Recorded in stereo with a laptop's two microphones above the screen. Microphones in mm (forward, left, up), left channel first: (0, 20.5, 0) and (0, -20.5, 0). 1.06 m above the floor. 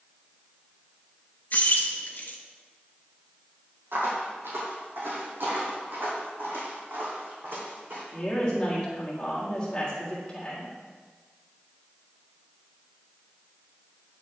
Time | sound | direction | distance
1.5 | keys jangling | 45° left (ahead or behind) | 0.6 m
3.9 | footsteps | 70° right (ahead or behind) | 2.5 m
8.1 | a woman speaking | 20° left (ahead or behind) | 1.8 m